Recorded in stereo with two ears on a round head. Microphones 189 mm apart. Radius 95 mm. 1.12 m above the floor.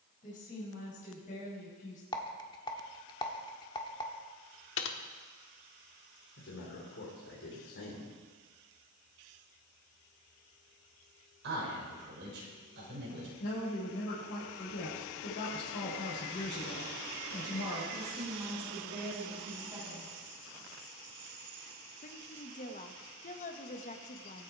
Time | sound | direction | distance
0.2 | a woman speaking | 40° left (ahead or behind) | 5.5 m
2.1 | a rattle | 20° left (ahead or behind) | 1.5 m
4.8 | typing on a keyboard | 60° left (ahead or behind) | 1.2 m
6.4 | a man speaking | 60° left (ahead or behind) | 4 m
11.4 | a man speaking | 50° right (ahead or behind) | 5.5 m
13.4 | a woman speaking | 70° left (ahead or behind) | 6 m
17.9 | a woman speaking | 20° right (ahead or behind) | 8 m
22.0 | a woman speaking | 35° left (ahead or behind) | 1.3 m